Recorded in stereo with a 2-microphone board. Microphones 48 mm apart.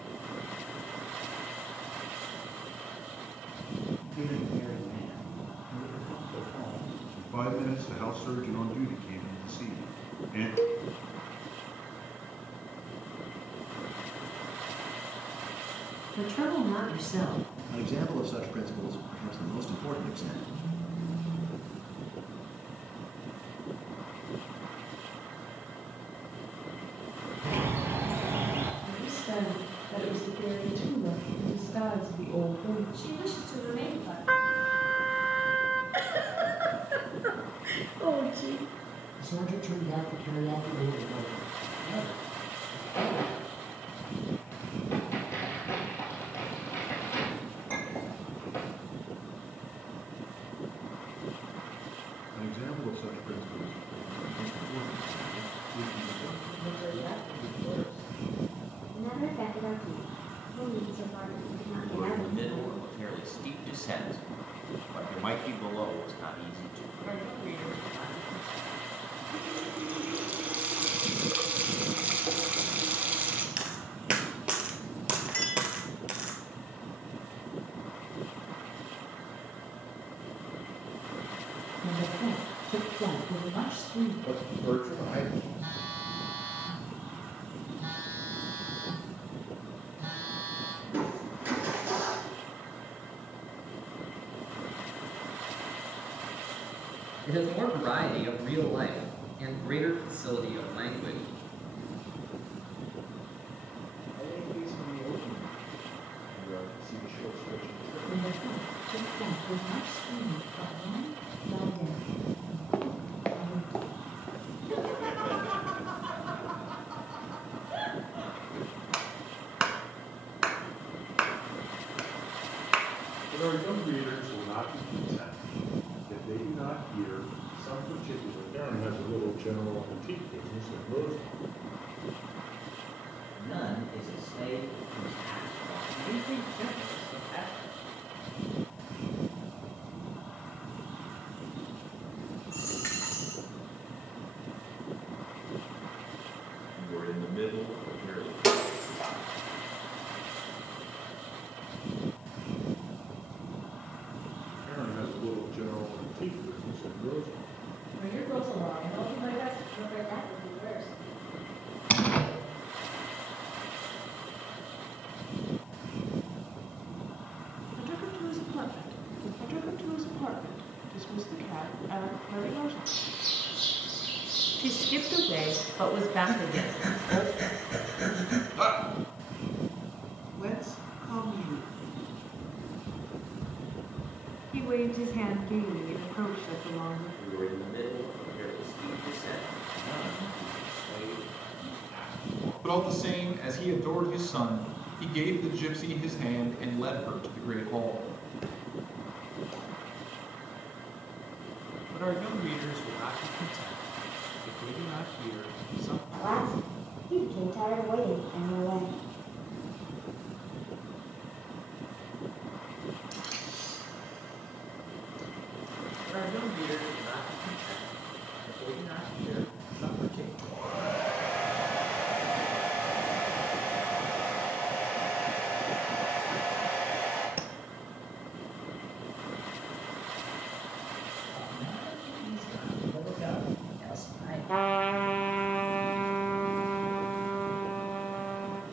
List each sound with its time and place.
4.0 s a man speaking: 35° left (ahead or behind), 4 m; by 7.0 s centre (ahead or behind), 3 m
7.2 s a man speaking: 25° left (ahead or behind), 1.3 m
10.6 s a cowbell: 65° left (ahead or behind), 0.6 m
16.2 s a woman speaking: 10° left (ahead or behind), 1.2 m
17.7 s a man speaking: 15° right (ahead or behind), 1.5 m
20.5 s a phone buzzing: 30° left (ahead or behind), 1.9 m
27.4 s a bird: 55° right (ahead or behind), 1.0 m
28.8 s a woman speaking: 45° left (ahead or behind), 3.5 m
32.9 s a woman speaking: 20° left (ahead or behind), 5 m
34.3 s a trumpet: 15° left (ahead or behind), 0.7 m
35.9 s a giggle: 60° right (ahead or behind), 1.0 m
39.2 s a man speaking: 20° right (ahead or behind), 3 m
42.7 s a crack: 60° left (ahead or behind), 3 m
47.7 s a clink: 40° left (ahead or behind), 4.5 m
52.4 s a man speaking: 35° left (ahead or behind), 1.5 m
56.5 s a woman speaking: 50° left (ahead or behind), 4 m
58.9 s a woman speaking: 40° left (ahead or behind), 1.5 m
61.8 s a man speaking: 25° left (ahead or behind), 1.2 m
67.0 s a man speaking: 25° right (ahead or behind), 1.6 m
69.3 s a running tap: 35° right (ahead or behind), 0.9 m
73.6 s a dropped coin: 25° right (ahead or behind), 1.3 m
75.3 s a clink: 25° left (ahead or behind), 1.7 m
81.8 s a woman speaking: 35° left (ahead or behind), 3.5 m
84.2 s a man speaking: 60° left (ahead or behind), 3.5 m
85.6 s a phone buzzing: 45° right (ahead or behind), 2.5 m
90.8 s crushing: 40° right (ahead or behind), 3 m
97.3 s a man speaking: 25° right (ahead or behind), 2 m
104.2 s a man speaking: 30° left (ahead or behind), 4 m
108.1 s a woman speaking: 30° left (ahead or behind), 1.8 m
112.7 s footsteps: 15° left (ahead or behind), 0.6 m; by 115.5 s 25° left (ahead or behind), 2.5 m
114.7 s laughter: 25° right (ahead or behind), 1.1 m
118.9 s a clap: 15° right (ahead or behind), 1.2 m
123.3 s a man speaking: 55° left (ahead or behind), 3.5 m
128.5 s a man speaking: centre (ahead or behind), 3.5 m
133.3 s a man speaking: 20° left (ahead or behind), 2.5 m
135.9 s a man speaking: 30° left (ahead or behind), 3.5 m
142.5 s a dropped coin: 75° left (ahead or behind), 1.5 m
146.8 s a man speaking: 20° left (ahead or behind), 2.5 m
148.4 s breaking glass: 5° left (ahead or behind), 2 m
154.7 s a man speaking: centre (ahead or behind), 2 m
158.0 s a woman speaking: 60° left (ahead or behind), 5 m
159.7 s a woman speaking: 10° left (ahead or behind), 3 m
161.9 s a door slam: 30° left (ahead or behind), 1.1 m
167.8 s a woman speaking: 15° right (ahead or behind), 1.6 m
169.4 s a woman speaking: 25° right (ahead or behind), 1.3 m
172.9 s a bird: 25° left (ahead or behind), 3.5 m
174.6 s a woman speaking: centre (ahead or behind), 1.0 m
176.3 s breathing: 15° left (ahead or behind), 2 m
178.6 s a shout: 5° right (ahead or behind), 1.3 m
180.4 s a woman speaking: centre (ahead or behind), 1.8 m
182.1 s running footsteps: 55° right (ahead or behind), 2.5 m; by 185.5 s 10° right (ahead or behind), 1.7 m
184.5 s a woman speaking: 30° left (ahead or behind), 1.2 m
187.2 s a man speaking: 55° left (ahead or behind), 2.5 m
189.7 s a man speaking: 35° left (ahead or behind), 3.5 m
192.6 s a man speaking: 5° left (ahead or behind), 1.4 m
198.4 s an explosion: centre (ahead or behind), 2.5 m
201.9 s a man speaking: 5° right (ahead or behind), 1.3 m
206.1 s a woman speaking: 20° left (ahead or behind), 4.5 m
213.1 s tape being pulled: 20° left (ahead or behind), 4 m
216.1 s a man speaking: 35° right (ahead or behind), 2 m
220.4 s a hair dryer: 35° left (ahead or behind), 2.5 m
227.4 s tapping: 55° right (ahead or behind), 0.7 m
231.3 s a man speaking: 15° right (ahead or behind), 3 m
234.5 s a trumpet: 30° left (ahead or behind), 0.6 m